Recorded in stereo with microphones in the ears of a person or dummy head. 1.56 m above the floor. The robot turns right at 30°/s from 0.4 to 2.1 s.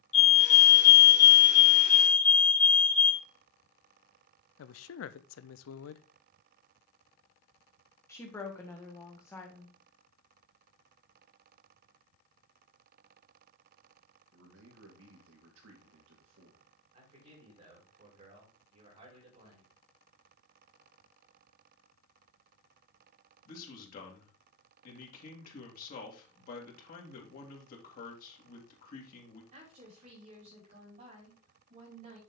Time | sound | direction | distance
0.1 | a fire alarm | 40° left | 2.5 m
4.6 | a man speaking | 90° left | 0.6 m
8.1 | a woman speaking | 15° left (ahead or behind) | 1.6 m
14.3 | a man speaking | 80° right | 2 m
16.9 | a man speaking | 35° right (ahead or behind) | 4 m
23.4 | a man speaking | 50° left (ahead or behind) | 2 m
29.5 | a woman speaking | 40° right (ahead or behind) | 4.5 m